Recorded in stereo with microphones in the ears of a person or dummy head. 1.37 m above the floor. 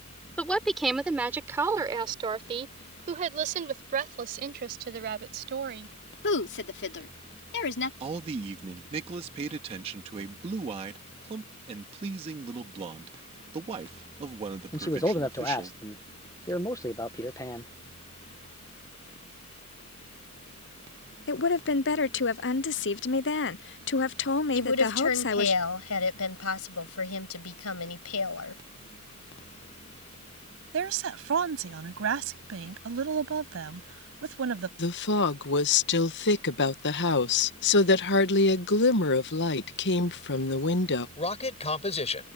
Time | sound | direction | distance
0.4 | a woman speaking | 5° left (ahead or behind) | ?
6.2 | a woman speaking | 60° left (ahead or behind) | ?
8.0 | a man speaking | 35° right (ahead or behind) | ?
14.7 | a man speaking | 15° left (ahead or behind) | ?
21.3 | a woman speaking | 50° left (ahead or behind) | ?
24.6 | a woman speaking | 75° left (ahead or behind) | ?
30.7 | a woman speaking | 80° right | ?
34.8 | a woman speaking | 55° left (ahead or behind) | ?
41.2 | a man speaking | 30° left (ahead or behind) | ?